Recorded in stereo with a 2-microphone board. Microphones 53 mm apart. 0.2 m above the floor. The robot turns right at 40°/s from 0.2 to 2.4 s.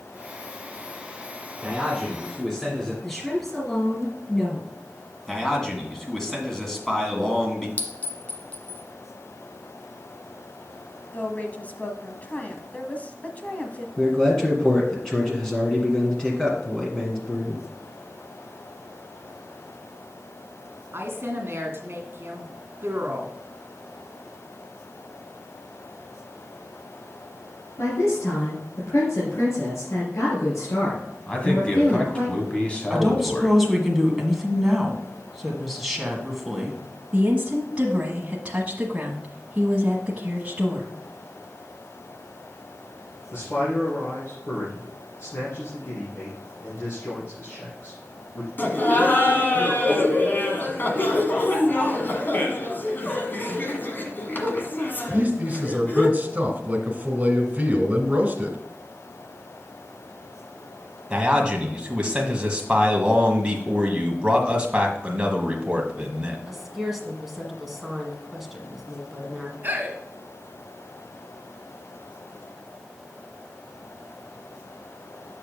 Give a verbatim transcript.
Diogenes, who was sent as a... The shrimps alone, no. Diogenes, who was sent as a spy along be... Though Rachel spoke of triumph, there was a triumph. We are glad to report that Georgia has already begun to take up the white man's burden. I sent him there to make him thorough. By this time, the prince and princess had got a good start. I think the effect will be salutary. I don't suppose we can do anything now, said Missus Shadd ruefully. The instant Debray had touched the ground, he was at the carriage door. The spider arrives hurriedly, snatches the giddy bait, and disjoints his checks. These pieces are good stuffed like a fillet of veal and roasted. Diogenes, who was sent as a spy long before you, brought us back another report than that. A scarcely perceptible sign of question was made by the narrator.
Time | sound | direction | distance
1.6 | a man speaking | 25° right | 2.5 m
3.0 | a woman speaking | 5° left (ahead or behind) | 3.5 m
5.3 | a man speaking | 10° left (ahead or behind) | 1.9 m
7.8 | a clink | 35° left (ahead or behind) | 1.3 m
11.1 | a woman speaking | 30° left (ahead or behind) | 1.1 m
14.0 | a man speaking | 15° left (ahead or behind) | 1.6 m
20.9 | a woman speaking | 50° right (ahead or behind) | 2.5 m
27.8 | a woman speaking | 65° left (ahead or behind) | 4 m
31.3 | a man speaking | 25° left (ahead or behind) | 1.5 m
32.9 | a woman speaking | 5° right (ahead or behind) | 1.9 m
37.1 | a woman speaking | 25° right (ahead or behind) | 1.2 m
43.3 | a man speaking | 60° left (ahead or behind) | 3.5 m
48.6 | laughter | 40° left (ahead or behind) | 1.7 m
55.1 | a man speaking | 25° right (ahead or behind) | 1.7 m
61.1 | a man speaking | 20° right (ahead or behind) | 1.4 m
66.5 | a woman speaking | 5° right (ahead or behind) | 1.7 m
69.6 | a man speaking | 35° right (ahead or behind) | 2 m